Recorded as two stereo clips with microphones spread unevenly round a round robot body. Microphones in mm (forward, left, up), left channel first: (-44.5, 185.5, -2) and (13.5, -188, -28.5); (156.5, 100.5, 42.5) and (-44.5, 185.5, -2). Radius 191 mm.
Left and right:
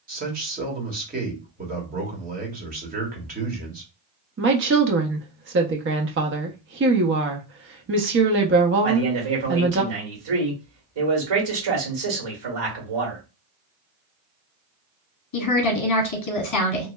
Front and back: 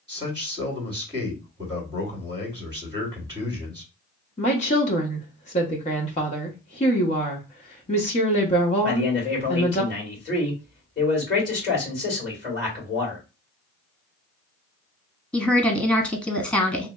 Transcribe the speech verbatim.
Such seldom escape without broken legs or severe contusions. "My children," said the grandfather, "here you are, Monsieur le Baron By the end of April and Madame." eighteen ninety-three, there was great distress in Sicily for lack of water. He heard an inarticulate sound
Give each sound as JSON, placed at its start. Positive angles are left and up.
{"t": 0.1, "sound": "a man speaking", "azimuth_deg": -140, "distance_m": 1.3}
{"t": 4.4, "sound": "a woman speaking", "azimuth_deg": -80, "distance_m": 0.6}
{"t": 8.8, "sound": "a man speaking", "azimuth_deg": -95, "distance_m": 2.0}
{"t": 15.3, "sound": "a woman speaking", "azimuth_deg": 70, "distance_m": 1.2}